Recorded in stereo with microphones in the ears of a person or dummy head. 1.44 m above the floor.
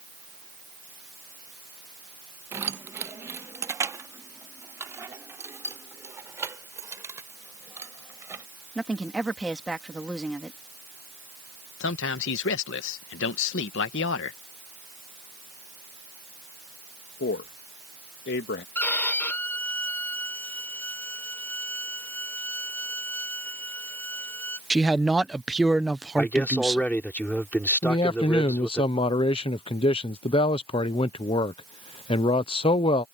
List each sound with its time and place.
2.5 s keys jangling: 15° right (ahead or behind)
8.8 s a woman speaking: centre (ahead or behind)
11.8 s a man speaking: 80° left
17.2 s a man speaking: 65° left (ahead or behind)
18.8 s a violin: 10° left (ahead or behind)
24.7 s a man speaking: 5° right (ahead or behind)
26.2 s a man speaking: 5° left (ahead or behind)
27.8 s a man speaking: 25° left (ahead or behind)